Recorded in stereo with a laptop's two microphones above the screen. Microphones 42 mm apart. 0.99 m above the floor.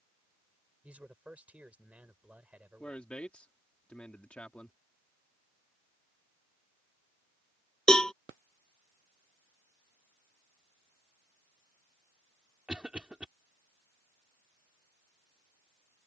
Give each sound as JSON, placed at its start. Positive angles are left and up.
{"t": 0.8, "sound": "a man speaking", "side_deg": -30}
{"t": 2.8, "sound": "a man speaking", "side_deg": 30}
{"t": 7.9, "sound": "a cowbell", "side_deg": 15}
{"t": 12.7, "sound": "a cough", "side_deg": -25}